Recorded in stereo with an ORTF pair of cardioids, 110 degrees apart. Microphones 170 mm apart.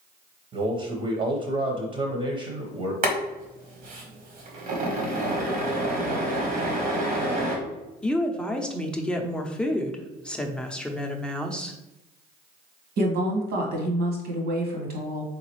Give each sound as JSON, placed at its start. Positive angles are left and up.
{"t": 0.5, "sound": "a man speaking", "azimuth_deg": -40, "distance_m": 1.0}
{"t": 3.0, "sound": "boiling", "azimuth_deg": -65, "distance_m": 1.5}
{"t": 8.0, "sound": "a woman speaking", "azimuth_deg": 5, "distance_m": 0.7}
{"t": 13.0, "sound": "a woman speaking", "azimuth_deg": -65, "distance_m": 1.7}